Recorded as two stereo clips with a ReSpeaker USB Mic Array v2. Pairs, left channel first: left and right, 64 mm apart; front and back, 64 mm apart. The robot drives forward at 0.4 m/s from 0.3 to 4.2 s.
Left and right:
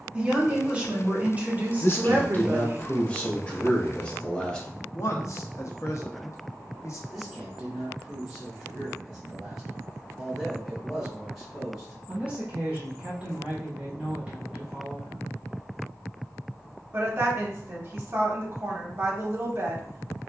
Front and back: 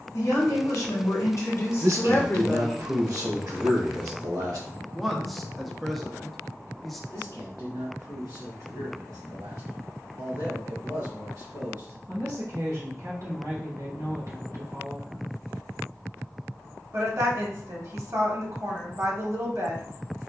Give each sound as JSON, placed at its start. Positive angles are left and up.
{"t": 0.1, "sound": "a woman speaking", "azimuth_deg": -15, "distance_m": 1.2}
{"t": 1.8, "sound": "a man speaking", "azimuth_deg": 140, "distance_m": 0.6}
{"t": 4.9, "sound": "a man speaking", "azimuth_deg": 90, "distance_m": 0.6}
{"t": 7.1, "sound": "a man speaking", "azimuth_deg": -175, "distance_m": 2.0}
{"t": 12.1, "sound": "a woman speaking", "azimuth_deg": -155, "distance_m": 1.6}
{"t": 16.9, "sound": "a woman speaking", "azimuth_deg": -140, "distance_m": 0.8}